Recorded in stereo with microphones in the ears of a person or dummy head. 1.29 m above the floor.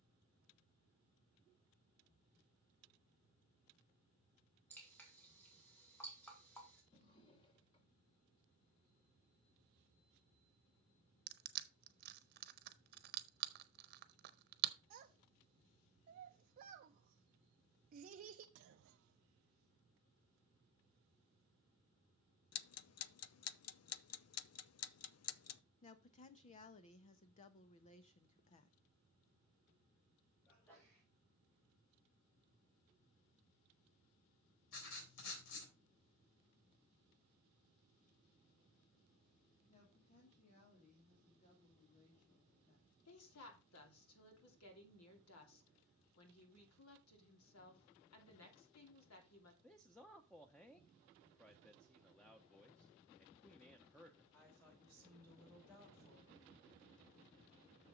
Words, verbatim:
Now, potentiality has a double relation to passion. Now, potentiality has a double relation to passion. They sat thus till it was getting near dusk, when he recollected himself, and the next thing was that he must... "This is awful, Hank," cried Betsy in a loud voice, and Queen Anne heard her. "I thought you seemed a little doubtful."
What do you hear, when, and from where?
4.7 s dripping: 5° left (ahead or behind), 3 m
6.9 s a drawer: 35° left (ahead or behind), 1.9 m
11.3 s crushing: 50° right (ahead or behind), 0.9 m
14.9 s a child speaking: 50° right (ahead or behind), 0.6 m
18.6 s a clunk: 65° right (ahead or behind), 0.7 m
22.5 s ticking: 70° left (ahead or behind), 0.5 m
25.8 s a woman speaking: 35° left (ahead or behind), 0.9 m
30.5 s a sneeze: 10° left (ahead or behind), 2.5 m
34.7 s writing: 75° left (ahead or behind), 3.5 m
39.7 s a woman speaking: 35° left (ahead or behind), 2.5 m
43.1 s a woman speaking: 90° left, 3 m
49.6 s a man speaking: 10° left (ahead or behind), 0.7 m
54.3 s a woman speaking: 10° left (ahead or behind), 5 m